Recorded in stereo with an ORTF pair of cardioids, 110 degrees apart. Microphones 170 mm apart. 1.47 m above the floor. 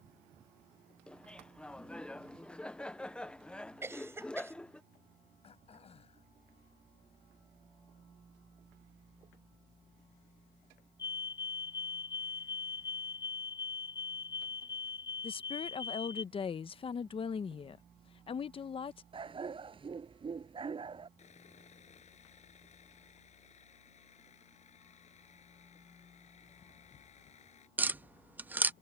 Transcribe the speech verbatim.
Una botella. The spirit of elder days found a dwelling here, and we delight.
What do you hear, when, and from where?
1.1 s laughter: 5° left
3.8 s a cough: 15° right
5.4 s throat clearing: 35° left
11.0 s a fire alarm: 25° left
15.2 s a woman speaking: 35° left
19.1 s a dog barking: 30° right
21.2 s sawing: 45° left
27.8 s tapping: 10° right